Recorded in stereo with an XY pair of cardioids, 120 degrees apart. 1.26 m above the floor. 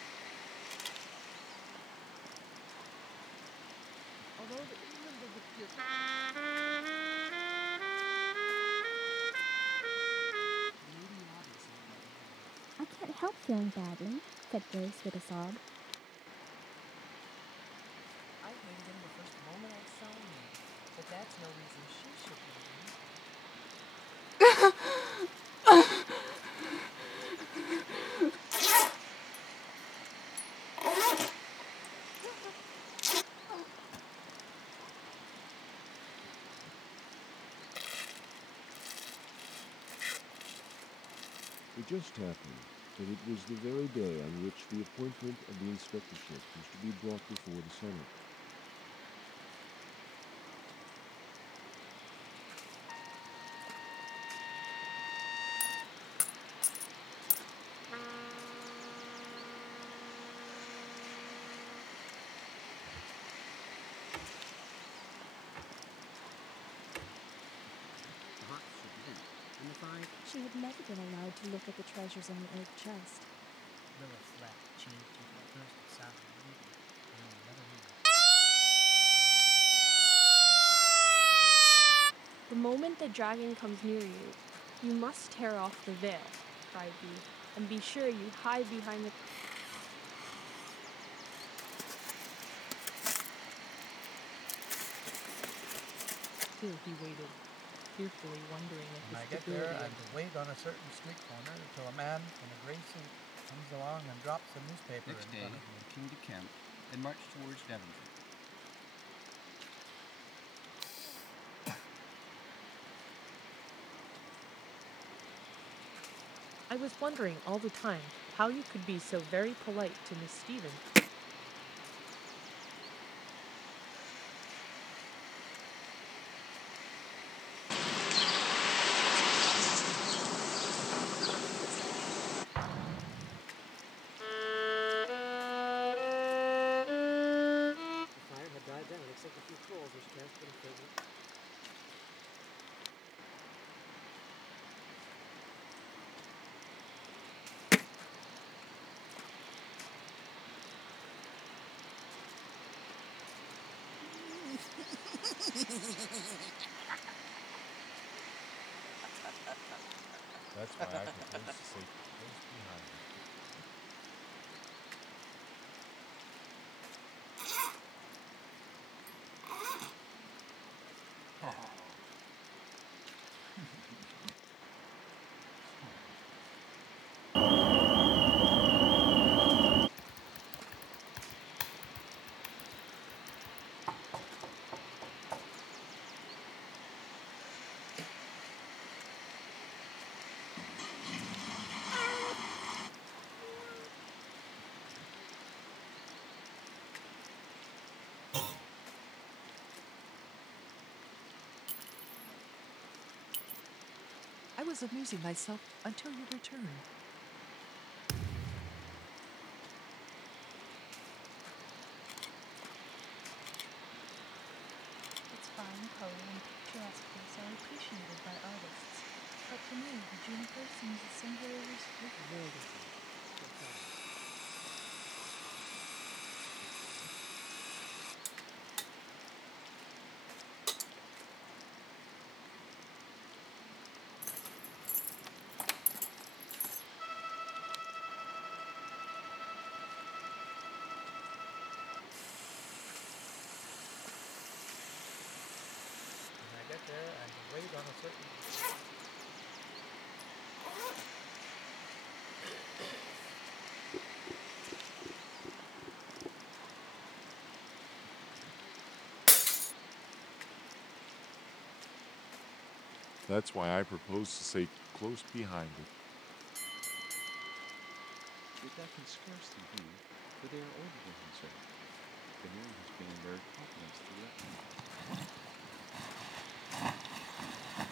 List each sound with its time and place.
0.7 s a camera shutter: 10° right
4.4 s a woman speaking: straight ahead
5.8 s a trumpet: 35° right
10.8 s a woman speaking: 45° left
12.8 s a woman speaking: 20° right
18.4 s a woman speaking: 25° left
24.4 s a gasp: 15° left
28.5 s a zipper: 35° left
32.2 s a gasp: 70° left
33.9 s a pop: 50° left
37.8 s crushing: 30° left
41.8 s a man speaking: 35° left
52.9 s a trumpet: 50° left
55.6 s a dropped coin: 45° left
57.9 s a trumpet: 10° right
62.8 s a cupboard door: 55° right
68.4 s a man speaking: 70° left
70.2 s a woman speaking: 35° left
73.9 s a man speaking: straight ahead
78.0 s a siren: 35° right
82.5 s a woman speaking: 60° right
89.2 s a cupboard door: 5° left
91.6 s crumpling: 10° left
96.6 s a woman speaking: 5° left
99.0 s a man speaking: 45° right
105.1 s a man speaking: 40° left
110.8 s breathing: 30° left
116.7 s a woman speaking: 40° right
121.0 s hammering: 20° right
127.7 s a bird: 30° left
132.6 s an explosion: 55° right
134.2 s a violin: 20° left
138.2 s a man speaking: 30° left
141.0 s a clap: 20° left
147.7 s hammering: 30° left
154.0 s laughter: 30° right
160.5 s a man speaking: 25° left
167.4 s a zipper: 40° right
171.4 s laughter: 30° right
177.3 s an alarm: 70° right
180.0 s typing on a keyboard: 60° left
183.9 s knocking: 35° right
188.0 s a snare drum: 35° right
190.6 s a toilet flushing: 25° left
191.9 s a cat meowing: 40° left
198.3 s a clunk: 50° right
201.7 s a clink: 25° right
204.6 s a woman speaking: 20° right
208.1 s a thud: 55° right
212.1 s a camera shutter: 50° left
215.3 s a woman speaking: 30° right
222.0 s a woman speaking: 40° right
223.5 s hammering: 10° left
228.2 s a crack: 25° right
234.2 s keys jangling: 5° left
237.0 s a violin: 5° right
242.1 s frying: 15° right
246.4 s a man speaking: 65° left
248.4 s a zipper: 60° left
252.4 s throat clearing: 15° right
253.9 s tapping: 5° left
259.3 s breaking glass: 10° left
263.3 s a man speaking: 5° left
266.6 s a bell: 10° right
268.6 s a man speaking: 55° right
274.4 s a zipper: 30° right